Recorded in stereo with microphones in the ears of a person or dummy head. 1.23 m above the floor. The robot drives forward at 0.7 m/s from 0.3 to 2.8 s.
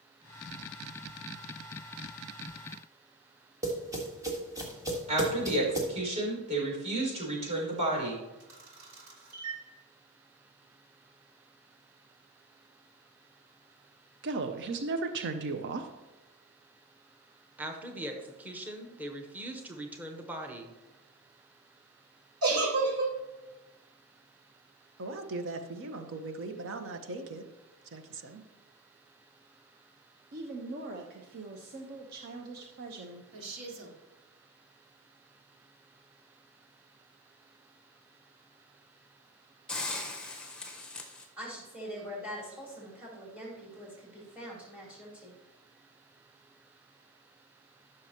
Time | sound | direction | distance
3.6 | tapping | 20° right (ahead or behind) | 1.5 m
5.1 | a woman speaking | 35° right (ahead or behind) | 3.5 m
8.4 | a camera shutter | 80° right | 2.5 m
14.2 | a woman speaking | 60° right (ahead or behind) | 0.7 m
17.6 | a woman speaking | 10° right (ahead or behind) | 1.0 m
22.4 | a giggle | 75° right (ahead or behind) | 2.5 m
25.0 | a man speaking | 65° right (ahead or behind) | 1.1 m
30.3 | a woman speaking | 55° right (ahead or behind) | 1.0 m
33.3 | a woman speaking | 90° right | 2.5 m
39.7 | a hiss | 5° left (ahead or behind) | 1.1 m
41.4 | a woman speaking | 5° right (ahead or behind) | 3.5 m